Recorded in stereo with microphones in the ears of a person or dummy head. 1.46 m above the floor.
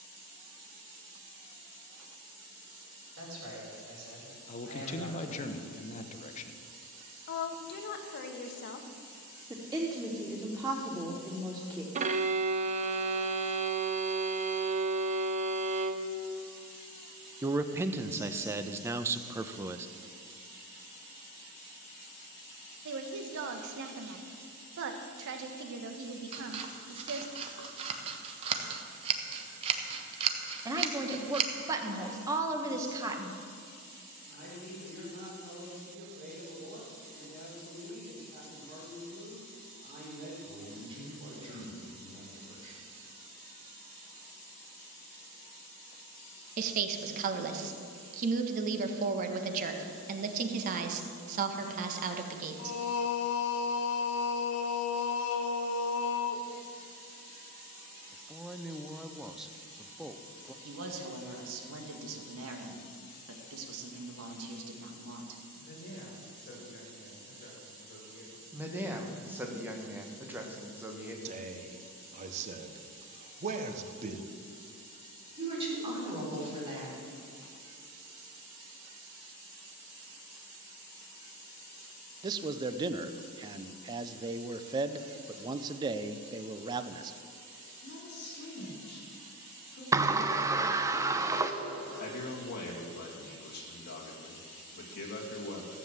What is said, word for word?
I will continue my journey in that direction. Oh, do not hurry yourself. But intimacy is impossible in most cases. Your repentance, I said, is now superfluous. They were his dog, Snap-a-Neck. But, tragic figure though he would become, he scarcely... And I'm going to work buttonholes all over this cotton. I believe that you're not supposed to be afraid of a horse, and that is Louis and Captain Hartley too. I am ready. I will continue my journey in that direction. His face was colorless. He moved the lever forward with a jerk, and lifting his eyes, saw her pass out of the gate. Before I knew where I was, the boat brought... He was, however, a splendid disciplinarian, but this was something the volunteers did not want. Madame, said the young man, addressing Joliet. Say, I said, where's Bill? You are too honorable for that. This was their dinner, and as they were fed but once a day, they were ravenous. How strange. Have your own way, replied the Englishman doggedly, but give up your weapon.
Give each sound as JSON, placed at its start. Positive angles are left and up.
{"t": 3.2, "sound": "a man speaking", "side_deg": -80, "distance_m": 5.5}
{"t": 4.5, "sound": "a man speaking", "side_deg": 40, "distance_m": 1.1}
{"t": 7.3, "sound": "a woman speaking", "side_deg": 60, "distance_m": 1.5}
{"t": 9.5, "sound": "a woman speaking", "side_deg": -20, "distance_m": 3.0}
{"t": 11.9, "sound": "a violin", "side_deg": -40, "distance_m": 0.6}
{"t": 17.4, "sound": "a man speaking", "side_deg": -10, "distance_m": 0.7}
{"t": 22.9, "sound": "a woman speaking", "side_deg": -65, "distance_m": 1.1}
{"t": 26.3, "sound": "scissors", "side_deg": -30, "distance_m": 1.2}
{"t": 30.6, "sound": "a woman speaking", "side_deg": -20, "distance_m": 1.4}
{"t": 34.3, "sound": "a man speaking", "side_deg": -45, "distance_m": 4.5}
{"t": 40.4, "sound": "a man speaking", "side_deg": -30, "distance_m": 5.5}
{"t": 46.6, "sound": "a woman speaking", "side_deg": -45, "distance_m": 1.4}
{"t": 52.6, "sound": "singing", "side_deg": 80, "distance_m": 0.8}
{"t": 58.1, "sound": "a man speaking", "side_deg": -5, "distance_m": 0.7}
{"t": 60.6, "sound": "a man speaking", "side_deg": -75, "distance_m": 2.0}
{"t": 65.6, "sound": "a man speaking", "side_deg": 55, "distance_m": 5.0}
{"t": 68.5, "sound": "a man speaking", "side_deg": -10, "distance_m": 1.6}
{"t": 71.2, "sound": "a man speaking", "side_deg": -40, "distance_m": 1.3}
{"t": 75.4, "sound": "a woman speaking", "side_deg": -25, "distance_m": 4.5}
{"t": 82.2, "sound": "a man speaking", "side_deg": -25, "distance_m": 0.7}
{"t": 87.8, "sound": "a woman speaking", "side_deg": 55, "distance_m": 4.5}
{"t": 89.9, "sound": "a sliding door", "side_deg": -20, "distance_m": 0.7}
{"t": 92.0, "sound": "a man speaking", "side_deg": 55, "distance_m": 2.5}